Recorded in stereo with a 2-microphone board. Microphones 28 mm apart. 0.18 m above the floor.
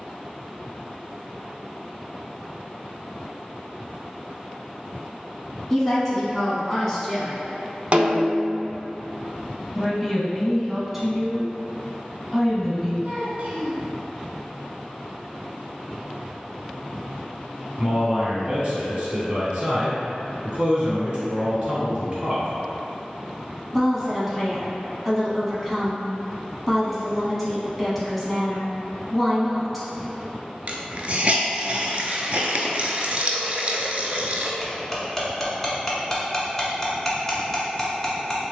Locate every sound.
5.7 s a woman speaking: 10° left (ahead or behind), 1.1 m
7.9 s a snare drum: 40° right (ahead or behind), 0.6 m
9.8 s a woman speaking: 10° right (ahead or behind), 1.3 m
13.0 s a child speaking: 40° right (ahead or behind), 0.8 m
17.8 s a man speaking: 30° right (ahead or behind), 2.0 m
23.7 s a woman speaking: centre (ahead or behind), 1.1 m
30.7 s a hiss: 45° right (ahead or behind), 0.5 m
34.6 s cutlery clinking: 15° left (ahead or behind), 1.0 m